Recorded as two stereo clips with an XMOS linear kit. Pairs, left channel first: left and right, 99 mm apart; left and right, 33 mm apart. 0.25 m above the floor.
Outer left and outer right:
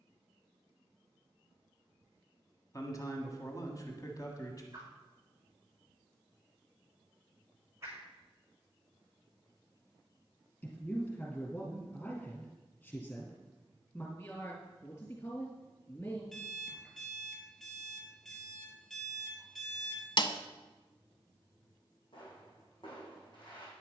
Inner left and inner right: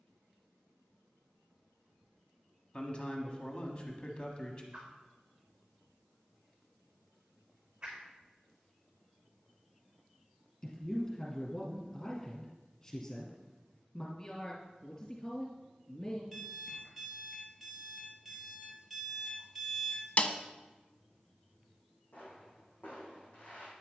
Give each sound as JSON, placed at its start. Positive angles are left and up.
{"t": 2.7, "sound": "a man speaking", "side_deg": 35, "distance_m": 1.5}
{"t": 4.7, "sound": "a whoosh", "side_deg": -25, "distance_m": 5.0}
{"t": 10.6, "sound": "a man speaking", "side_deg": 15, "distance_m": 3.0}
{"t": 14.2, "sound": "a man speaking", "side_deg": 25, "distance_m": 3.5}
{"t": 16.3, "sound": "an alarm clock", "side_deg": 5, "distance_m": 3.5}
{"t": 20.2, "sound": "a snare drum", "side_deg": 55, "distance_m": 0.8}
{"t": 22.1, "sound": "a pop", "side_deg": 60, "distance_m": 4.0}